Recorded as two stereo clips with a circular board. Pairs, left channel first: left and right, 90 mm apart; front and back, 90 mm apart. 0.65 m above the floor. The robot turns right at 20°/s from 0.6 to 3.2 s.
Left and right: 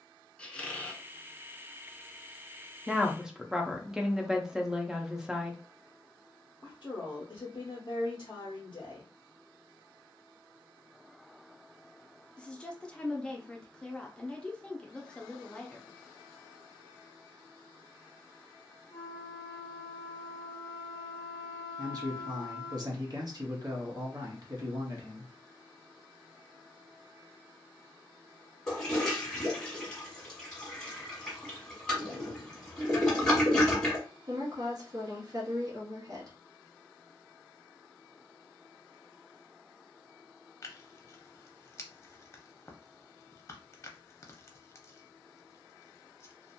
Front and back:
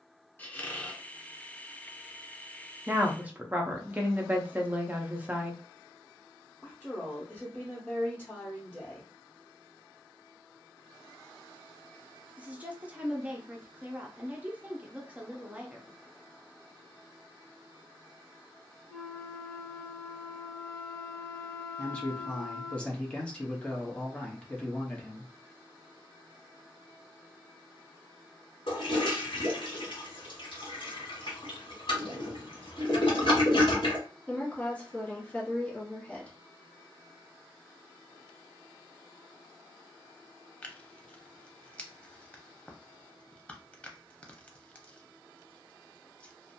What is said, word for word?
"Now," whispered Robert, getting the bedstead leg out of his side. "After all, it has been a very tiring day." "This is just the time of day for it to clear up, and I do think it looks a little lighter." Ham's reply was that he guessed he would go all right if he wanted him. Summer clouds floating feathery overhead.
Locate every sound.
0.4 s a squeak: 35° left, 0.6 m; by 1.0 s 45° left, 0.6 m
2.9 s a woman speaking: 165° right, 0.5 m; by 5.6 s 160° right, 0.5 m
6.6 s a woman speaking: 70° left, 1.0 m
12.4 s a woman speaking: 145° left, 0.6 m
18.9 s a flute: 75° left, 1.2 m
21.8 s a man speaking: 70° right, 0.9 m
28.7 s a toilet flushing: 10° left, 1.3 m
34.3 s a woman speaking: 70° right, 1.0 m
40.6 s tearing paper: 65° left, 0.5 m